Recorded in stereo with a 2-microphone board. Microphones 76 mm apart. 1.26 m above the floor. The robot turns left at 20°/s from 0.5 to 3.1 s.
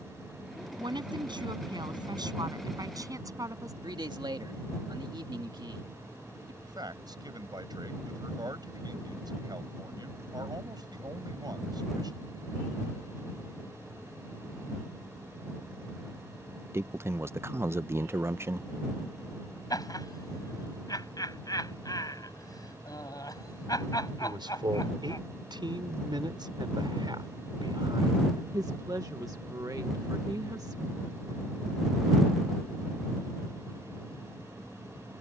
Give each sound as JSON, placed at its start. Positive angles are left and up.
{"t": 0.8, "sound": "a woman speaking", "azimuth_deg": -85}
{"t": 3.8, "sound": "a man speaking", "side_deg": -75}
{"t": 6.6, "sound": "a man speaking", "side_deg": -65}
{"t": 16.7, "sound": "a man speaking", "side_deg": -35}
{"t": 19.7, "sound": "laughter", "side_deg": 55}
{"t": 24.2, "sound": "a man speaking", "side_deg": -80}
{"t": 28.5, "sound": "a woman speaking", "side_deg": -55}